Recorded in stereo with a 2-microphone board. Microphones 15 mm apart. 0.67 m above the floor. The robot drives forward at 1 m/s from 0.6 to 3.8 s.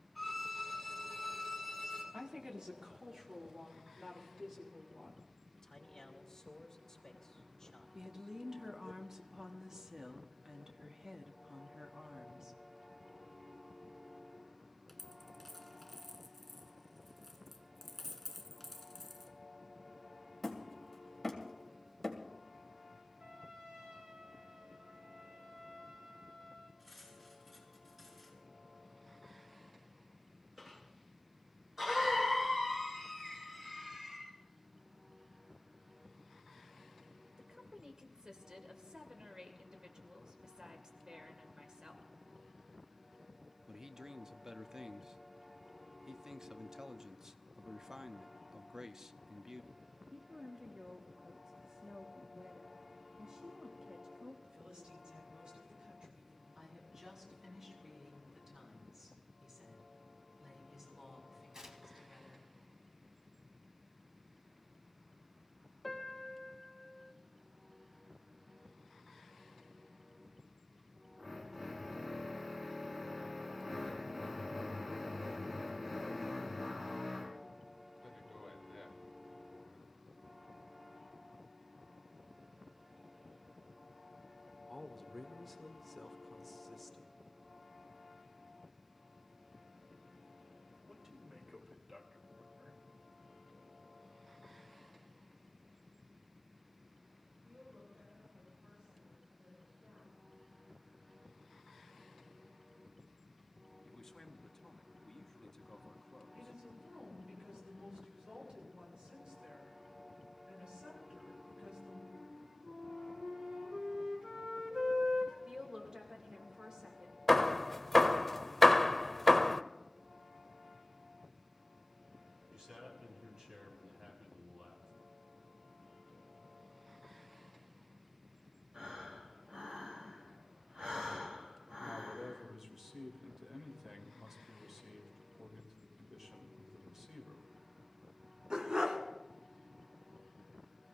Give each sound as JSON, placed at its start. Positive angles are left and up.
{"t": 0.1, "sound": "a violin", "side_deg": -5, "distance_m": 5.5}
{"t": 2.1, "sound": "a woman speaking", "side_deg": -55, "distance_m": 1.7}
{"t": 5.5, "sound": "a man speaking", "side_deg": 25, "distance_m": 2.5}
{"t": 8.0, "sound": "a woman speaking", "side_deg": -25, "distance_m": 1.2}
{"t": 14.9, "sound": "a dropped coin", "side_deg": 10, "distance_m": 1.2}
{"t": 20.4, "sound": "hammering", "side_deg": 0, "distance_m": 2.5}
{"t": 23.2, "sound": "a trumpet", "side_deg": -75, "distance_m": 4.0}
{"t": 26.8, "sound": "cutlery clinking", "side_deg": -5, "distance_m": 5.0}
{"t": 30.6, "sound": "a cough", "side_deg": -20, "distance_m": 7.0}
{"t": 37.4, "sound": "a woman speaking", "side_deg": -60, "distance_m": 2.5}
{"t": 43.7, "sound": "a man speaking", "side_deg": -25, "distance_m": 0.7}
{"t": 50.1, "sound": "a woman speaking", "side_deg": -35, "distance_m": 0.9}
{"t": 54.4, "sound": "a woman speaking", "side_deg": -75, "distance_m": 5.5}
{"t": 56.5, "sound": "a woman speaking", "side_deg": -20, "distance_m": 5.5}
{"t": 61.5, "sound": "tearing paper", "side_deg": -40, "distance_m": 1.6}
{"t": 65.8, "sound": "a piano", "side_deg": 15, "distance_m": 1.5}
{"t": 71.2, "sound": "a drill", "side_deg": -20, "distance_m": 4.0}
{"t": 78.0, "sound": "a man speaking", "side_deg": -15, "distance_m": 2.5}
{"t": 84.7, "sound": "a man speaking", "side_deg": -10, "distance_m": 1.5}
{"t": 90.9, "sound": "a man speaking", "side_deg": -25, "distance_m": 3.0}
{"t": 97.4, "sound": "a woman speaking", "side_deg": -65, "distance_m": 6.5}
{"t": 103.8, "sound": "a man speaking", "side_deg": 30, "distance_m": 1.0}
{"t": 106.3, "sound": "a woman speaking", "side_deg": -80, "distance_m": 8.5}
{"t": 112.1, "sound": "a flute", "side_deg": -60, "distance_m": 5.5}
{"t": 115.5, "sound": "a woman speaking", "side_deg": -50, "distance_m": 2.0}
{"t": 117.3, "sound": "hammering", "side_deg": 5, "distance_m": 0.6}
{"t": 122.5, "sound": "a man speaking", "side_deg": -60, "distance_m": 5.0}
{"t": 128.7, "sound": "breathing", "side_deg": -80, "distance_m": 7.0}
{"t": 131.8, "sound": "a man speaking", "side_deg": -35, "distance_m": 3.0}
{"t": 138.5, "sound": "a dog barking", "side_deg": -80, "distance_m": 1.9}